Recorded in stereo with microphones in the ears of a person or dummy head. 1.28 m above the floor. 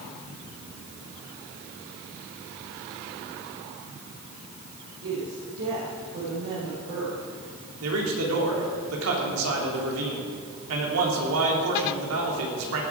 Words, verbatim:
It is death for the men of Earth. They reached the door, the cut in the side of the ravine, and at once a wide portion of the battlefield sprang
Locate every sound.
5.0 s a woman speaking: 75° right (ahead or behind), 5 m
7.8 s a man speaking: 85° right, 3.5 m